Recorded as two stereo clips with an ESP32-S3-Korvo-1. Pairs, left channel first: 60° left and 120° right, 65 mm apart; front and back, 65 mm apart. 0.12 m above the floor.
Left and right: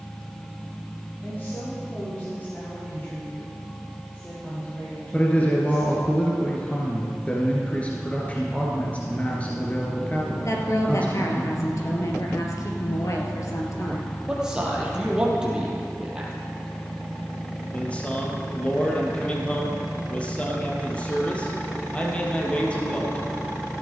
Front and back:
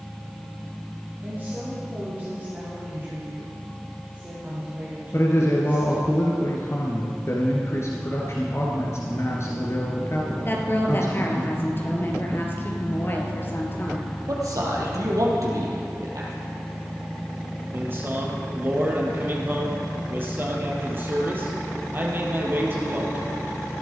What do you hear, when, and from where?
1.2 s a woman speaking: 120° left, 6.5 m
5.1 s a man speaking: straight ahead, 2.5 m
10.4 s a woman speaking: 45° left, 2.5 m
14.3 s a man speaking: 165° left, 4 m
17.7 s a man speaking: 130° left, 3 m